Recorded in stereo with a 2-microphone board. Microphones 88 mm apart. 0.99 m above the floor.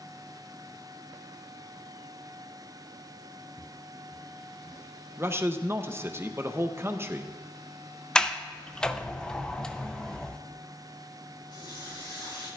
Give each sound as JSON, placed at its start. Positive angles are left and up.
{"t": 3.6, "sound": "footsteps", "side_deg": 20, "distance_m": 1.1}
{"t": 5.2, "sound": "a man speaking", "side_deg": -25, "distance_m": 0.6}
{"t": 8.2, "sound": "a sliding door", "side_deg": 10, "distance_m": 0.5}
{"t": 11.5, "sound": "a running tap", "side_deg": 55, "distance_m": 5.5}